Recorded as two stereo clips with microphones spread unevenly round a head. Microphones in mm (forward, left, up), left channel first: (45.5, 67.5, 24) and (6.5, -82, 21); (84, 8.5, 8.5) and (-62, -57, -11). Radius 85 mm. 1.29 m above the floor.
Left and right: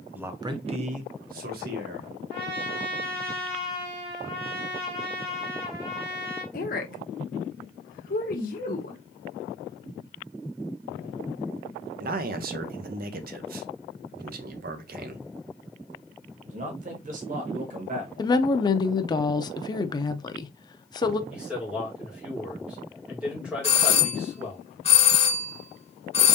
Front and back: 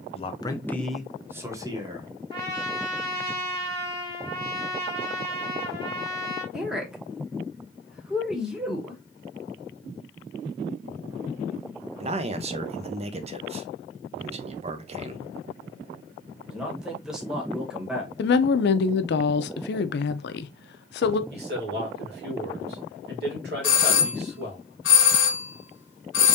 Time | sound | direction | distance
0.1 | a man speaking | 25° right | 0.8 m
2.3 | a trumpet | 140° right | 2 m
6.5 | a woman speaking | 115° left | 1.0 m
12.0 | a man speaking | 115° right | 0.7 m
16.5 | a man speaking | 70° right | 1.4 m
18.2 | a woman speaking | 10° left | 0.5 m
21.3 | a man speaking | 170° left | 1.6 m
23.6 | a doorbell | 30° left | 1.0 m